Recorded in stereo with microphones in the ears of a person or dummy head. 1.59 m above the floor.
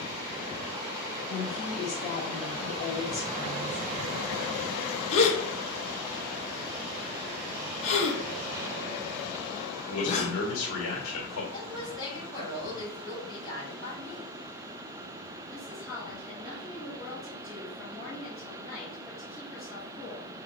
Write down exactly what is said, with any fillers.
when He is God and He always comes. Was it a nervous reaction? Oh. Almost negative world is will be guided by me. Missus Holland had nothing in the world to do from morning until night but to keep herself cool.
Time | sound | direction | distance
1.3 | a woman speaking | 40° left (ahead or behind) | 0.8 m
5.1 | a gasp | 35° left (ahead or behind) | 0.9 m
9.9 | a man speaking | 85° left | 1.6 m
11.5 | a woman speaking | 20° left (ahead or behind) | 2.5 m
15.5 | a woman speaking | 15° left (ahead or behind) | 1.8 m